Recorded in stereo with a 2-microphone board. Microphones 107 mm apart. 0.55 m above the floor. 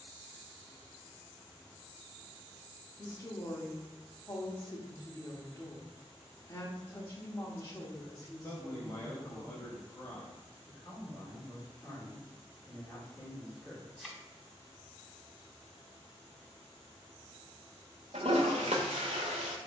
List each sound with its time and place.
3.0 s a woman speaking: 30° left (ahead or behind), 0.9 m
8.4 s a man speaking: 25° left (ahead or behind), 1.1 m
10.7 s a man speaking: 15° left (ahead or behind), 1.8 m
14.0 s a thud: centre (ahead or behind), 0.8 m
18.1 s a toilet flushing: 80° right, 0.6 m